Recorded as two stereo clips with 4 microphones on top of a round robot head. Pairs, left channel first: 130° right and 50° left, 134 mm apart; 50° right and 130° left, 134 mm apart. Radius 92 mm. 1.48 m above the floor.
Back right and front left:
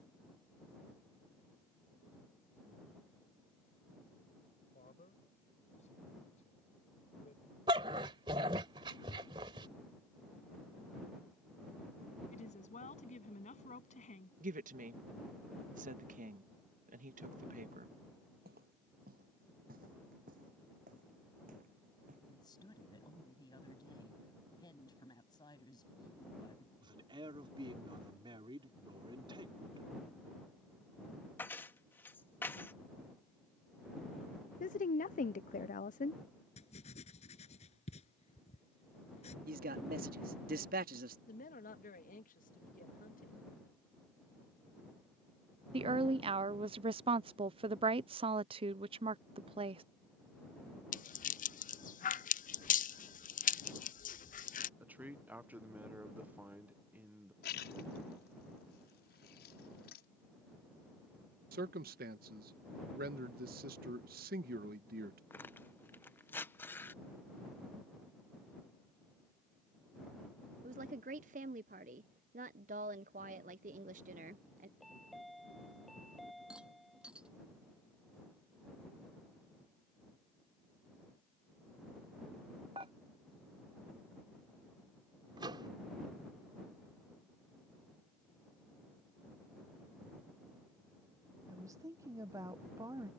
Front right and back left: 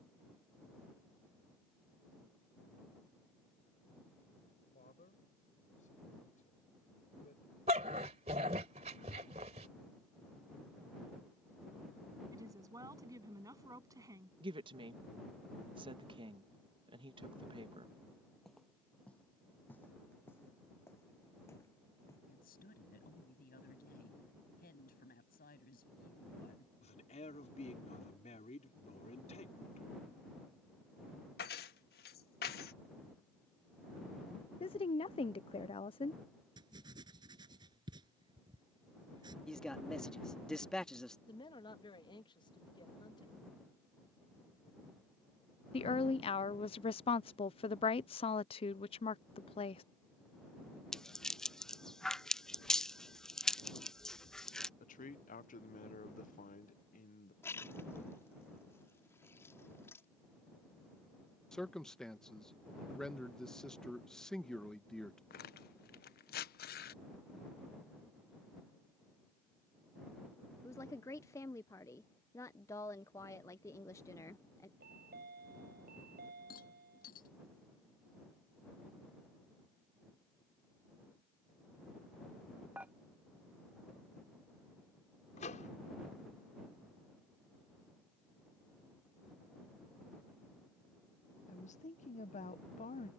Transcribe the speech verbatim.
Father, it is as well to give him enough rope to hang. Give it to me, said the king, and he took the paper. He studied it only the other day, hidden from outsiders. With an air of being neither married nor entangled. Visiting nothing, declared Allison. He's got messages, dispatches us. The men are not very anxious to begin hunting. The early hour was responsible for the bright solitude which marked the place. A treat after the manner of the find in the... Circumstances rendered this sister singularly dear to me. It was like a great family party, not dull and quiet like the English dinner. And I was thinking about farm.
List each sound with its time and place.
4.7 s a man speaking: 85° right
7.7 s a dog barking: 95° left
12.3 s a woman speaking: 165° right
14.4 s a woman speaking: 75° left
18.4 s footsteps: 35° left; by 22.2 s 20° left
22.3 s a woman speaking: 65° right
26.8 s a man speaking: 10° right
31.4 s keys jangling: 55° right
34.6 s a woman speaking: 100° right
36.6 s writing: 170° right
39.5 s a man speaking: 35° left
41.3 s a woman speaking: 110° right
45.7 s a woman speaking: straight ahead
50.9 s a rattle: 135° right
54.8 s a man speaking: 25° right
57.4 s a splash: 125° right
61.5 s a man speaking: 35° left
65.3 s tearing paper: 50° right
70.6 s a woman speaking: 20° left
74.8 s a chime: 140° left
76.5 s a rattle: 30° right
82.8 s dishes clattering: 55° left
85.4 s a microwave: 10° right
91.5 s a woman speaking: 15° right